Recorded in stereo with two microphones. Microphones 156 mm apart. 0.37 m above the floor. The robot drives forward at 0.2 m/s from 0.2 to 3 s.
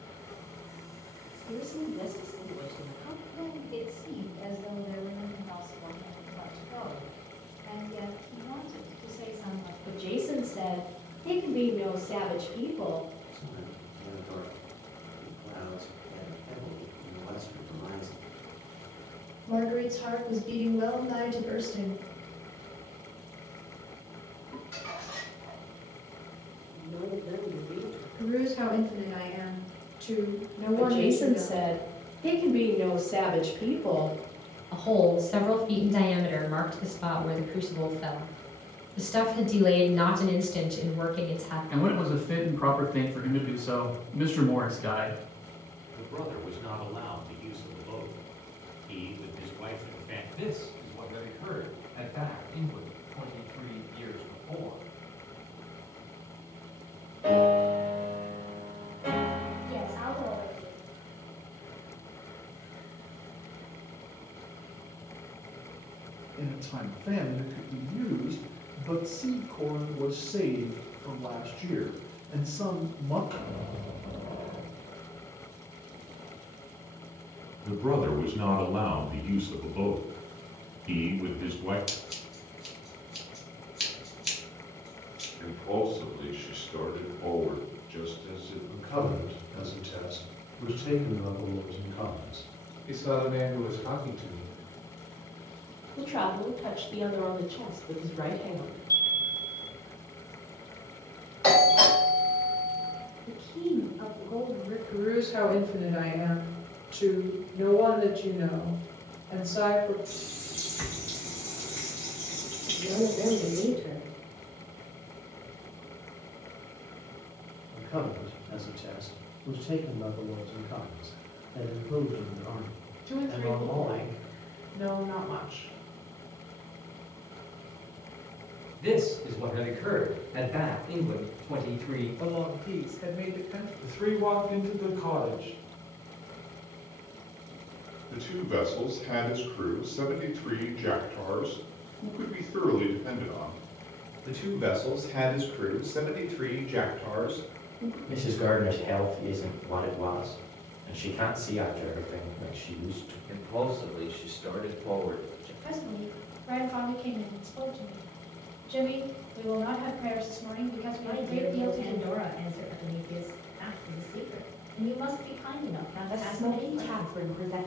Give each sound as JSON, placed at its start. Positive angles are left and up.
{"t": 1.4, "sound": "a woman speaking", "side_deg": 30, "distance_m": 1.2}
{"t": 3.3, "sound": "a woman speaking", "side_deg": 30, "distance_m": 1.1}
{"t": 9.8, "sound": "a woman speaking", "side_deg": 25, "distance_m": 0.9}
{"t": 13.3, "sound": "a man speaking", "side_deg": 10, "distance_m": 2.0}
{"t": 19.5, "sound": "a woman speaking", "side_deg": 40, "distance_m": 1.4}
{"t": 24.5, "sound": "crumpling", "side_deg": 15, "distance_m": 1.3}
{"t": 26.7, "sound": "a woman speaking", "side_deg": 45, "distance_m": 2.0}
{"t": 28.1, "sound": "a woman speaking", "side_deg": 40, "distance_m": 1.0}
{"t": 30.8, "sound": "a woman speaking", "side_deg": 25, "distance_m": 1.2}
{"t": 34.7, "sound": "a woman speaking", "side_deg": 5, "distance_m": 0.9}
{"t": 41.7, "sound": "a man speaking", "side_deg": 15, "distance_m": 1.0}
{"t": 45.9, "sound": "a man speaking", "side_deg": -5, "distance_m": 0.8}
{"t": 50.3, "sound": "a man speaking", "side_deg": 25, "distance_m": 1.9}
{"t": 57.2, "sound": "a piano", "side_deg": -15, "distance_m": 1.1}
{"t": 59.6, "sound": "a woman speaking", "side_deg": 0, "distance_m": 1.4}
{"t": 66.4, "sound": "a man speaking", "side_deg": 15, "distance_m": 1.2}
{"t": 73.3, "sound": "a squeak", "side_deg": 45, "distance_m": 1.4}
{"t": 77.6, "sound": "a man speaking", "side_deg": -10, "distance_m": 0.9}
{"t": 81.9, "sound": "scissors", "side_deg": 0, "distance_m": 1.1}
{"t": 85.4, "sound": "a man speaking", "side_deg": 35, "distance_m": 1.1}
{"t": 88.7, "sound": "a man speaking", "side_deg": 45, "distance_m": 1.7}
{"t": 92.9, "sound": "a man speaking", "side_deg": 20, "distance_m": 1.0}
{"t": 96.0, "sound": "a woman speaking", "side_deg": 25, "distance_m": 1.9}
{"t": 98.9, "sound": "a chime", "side_deg": -20, "distance_m": 1.2}
{"t": 101.4, "sound": "a doorbell", "side_deg": 10, "distance_m": 1.8}
{"t": 103.3, "sound": "a woman speaking", "side_deg": 45, "distance_m": 1.2}
{"t": 104.9, "sound": "a woman speaking", "side_deg": 35, "distance_m": 1.3}
{"t": 110.0, "sound": "a running tap", "side_deg": 15, "distance_m": 1.3}
{"t": 112.7, "sound": "a woman speaking", "side_deg": 20, "distance_m": 1.4}
{"t": 117.7, "sound": "a man speaking", "side_deg": 30, "distance_m": 1.3}
{"t": 123.1, "sound": "a woman speaking", "side_deg": 20, "distance_m": 1.0}
{"t": 128.8, "sound": "a man speaking", "side_deg": -5, "distance_m": 1.8}
{"t": 132.2, "sound": "a woman speaking", "side_deg": 20, "distance_m": 0.8}
{"t": 133.8, "sound": "a man speaking", "side_deg": 15, "distance_m": 1.6}
{"t": 138.1, "sound": "a man speaking", "side_deg": 45, "distance_m": 1.6}
{"t": 144.2, "sound": "a man speaking", "side_deg": -10, "distance_m": 1.0}
{"t": 148.1, "sound": "a man speaking", "side_deg": 45, "distance_m": 1.5}
{"t": 153.3, "sound": "a man speaking", "side_deg": -20, "distance_m": 1.3}
{"t": 155.6, "sound": "a woman speaking", "side_deg": 10, "distance_m": 1.8}
{"t": 161.0, "sound": "a woman speaking", "side_deg": 15, "distance_m": 1.9}
{"t": 166.1, "sound": "a woman speaking", "side_deg": -20, "distance_m": 1.0}